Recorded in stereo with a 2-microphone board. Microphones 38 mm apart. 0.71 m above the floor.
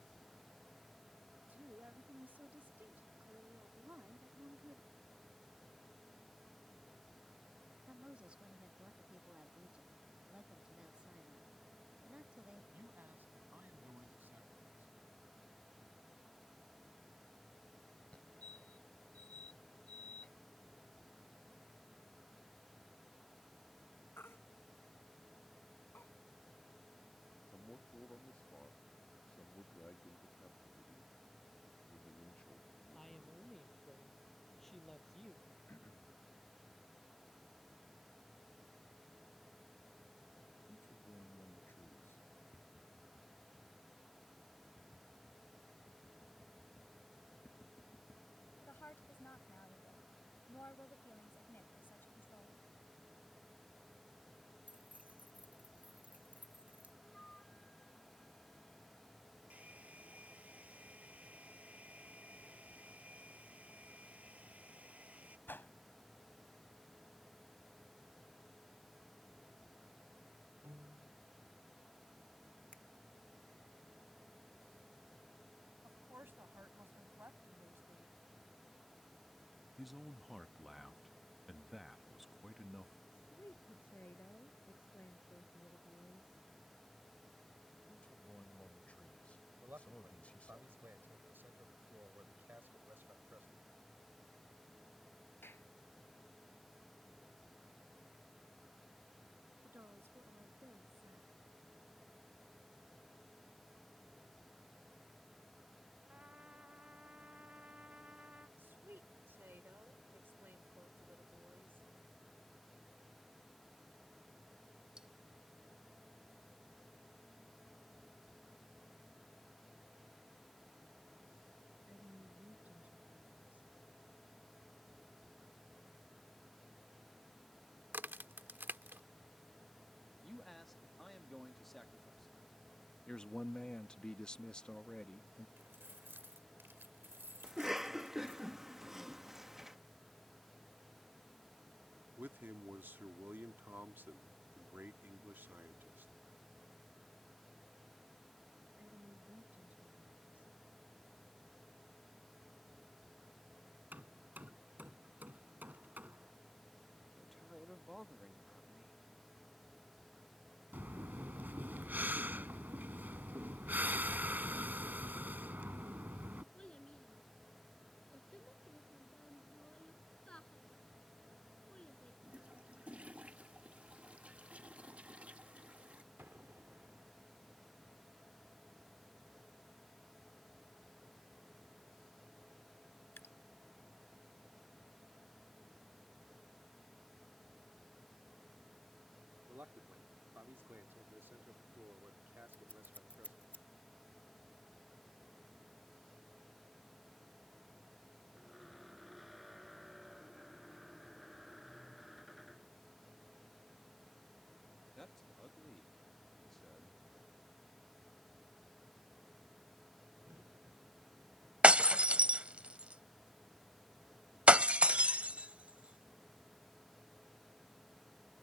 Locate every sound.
1.3 s a woman speaking: 55° right (ahead or behind)
7.9 s a woman speaking: 30° right (ahead or behind)
12.7 s a man speaking: 55° right (ahead or behind)
18.1 s a fire alarm: 35° left (ahead or behind)
24.2 s a baby crying: 85° left
27.5 s a man speaking: 40° left (ahead or behind)
33.0 s a woman speaking: 10° left (ahead or behind)
35.7 s throat clearing: 75° left (ahead or behind)
40.7 s a man speaking: 75° left (ahead or behind)
42.5 s tapping: 15° left (ahead or behind)
48.6 s a woman speaking: 60° left (ahead or behind)
54.7 s keys jangling: 35° right (ahead or behind)
57.0 s a flute: 25° left (ahead or behind)
59.5 s a hair dryer: 40° right (ahead or behind)
65.5 s a whoosh: 60° left (ahead or behind)
70.6 s a piano: 65° right (ahead or behind)
72.7 s a finger snap: 30° left (ahead or behind)
75.8 s a woman speaking: 70° right (ahead or behind)
79.8 s a man speaking: 5° right (ahead or behind)
83.1 s a woman speaking: 70° left (ahead or behind)
87.9 s a man speaking: 35° left (ahead or behind)
89.6 s a man speaking: 70° right (ahead or behind)
95.4 s a gunshot: 80° left
99.6 s a woman speaking: 75° right (ahead or behind)
106.1 s a trumpet: 35° right (ahead or behind)
108.6 s a woman speaking: 70° right (ahead or behind)
115.0 s cutlery clinking: 15° right (ahead or behind)
121.9 s a woman speaking: 40° right (ahead or behind)
127.9 s a crack: 65° right (ahead or behind)
130.2 s a man speaking: centre (ahead or behind)
133.1 s a man speaking: 20° left (ahead or behind)
135.6 s keys jangling: 75° right (ahead or behind)
137.4 s a cough: 10° right (ahead or behind)
142.2 s a man speaking: 60° right (ahead or behind)
148.8 s a woman speaking: 45° right (ahead or behind)
153.9 s hammering: 50° right (ahead or behind)
157.2 s a man speaking: centre (ahead or behind)
160.7 s breathing: 55° right (ahead or behind)
166.5 s a child speaking: 25° left (ahead or behind)
172.2 s a toilet flushing: 40° right (ahead or behind)
176.2 s an explosion: 65° right (ahead or behind)
183.2 s dripping: 80° left
189.5 s a man speaking: 65° right (ahead or behind)
192.5 s scissors: 55° left (ahead or behind)
198.4 s a squeak: 5° right (ahead or behind)
204.9 s a man speaking: 10° left (ahead or behind)
210.2 s a crack: 85° right
211.6 s breaking glass: 30° right (ahead or behind)